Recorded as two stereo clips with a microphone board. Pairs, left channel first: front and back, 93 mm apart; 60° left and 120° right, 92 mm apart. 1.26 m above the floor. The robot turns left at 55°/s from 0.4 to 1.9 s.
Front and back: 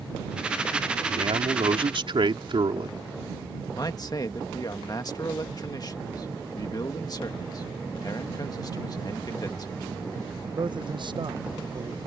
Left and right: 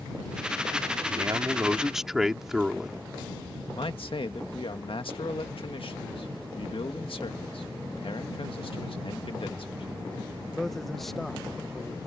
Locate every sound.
1.1 s a man speaking: 160° right; by 3.0 s 155° left
3.6 s a man speaking: 45° left
10.5 s a man speaking: 145° left